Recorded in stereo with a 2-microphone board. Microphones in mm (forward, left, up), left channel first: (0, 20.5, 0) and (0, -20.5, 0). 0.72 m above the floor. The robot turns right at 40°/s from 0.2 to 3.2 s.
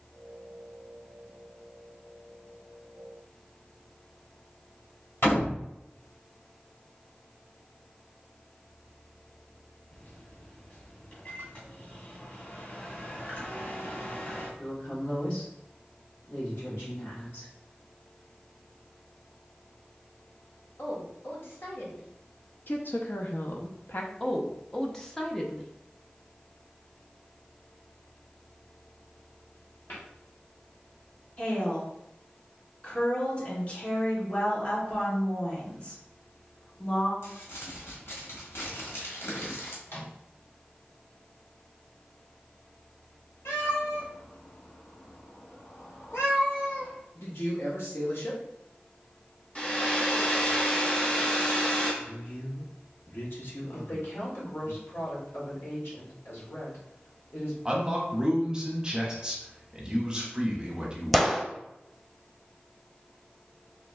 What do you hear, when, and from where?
5.2 s a door slam: 70° left (ahead or behind), 2 m
9.9 s a microwave: 40° left (ahead or behind), 2 m
14.6 s a woman speaking: 55° left (ahead or behind), 2.5 m
20.8 s a woman speaking: 75° left (ahead or behind), 1.8 m
22.7 s a woman speaking: 50° left (ahead or behind), 0.7 m
24.2 s a woman speaking: 15° left (ahead or behind), 0.7 m
29.9 s a cupboard door: 50° left (ahead or behind), 1.8 m
31.4 s a woman speaking: 30° left (ahead or behind), 2 m
37.2 s crumpling: 75° left (ahead or behind), 1.5 m
39.9 s a microwave: 60° left (ahead or behind), 1.3 m
43.5 s a cat meowing: 75° left (ahead or behind), 2.5 m
47.1 s a man speaking: 65° left (ahead or behind), 1.2 m
49.5 s a hair dryer: 40° left (ahead or behind), 1.8 m
52.0 s a man speaking: 60° left (ahead or behind), 1.3 m
53.7 s a woman speaking: 70° left (ahead or behind), 2 m
57.6 s a man speaking: 20° right (ahead or behind), 1.0 m
61.1 s a gunshot: 5° left (ahead or behind), 0.5 m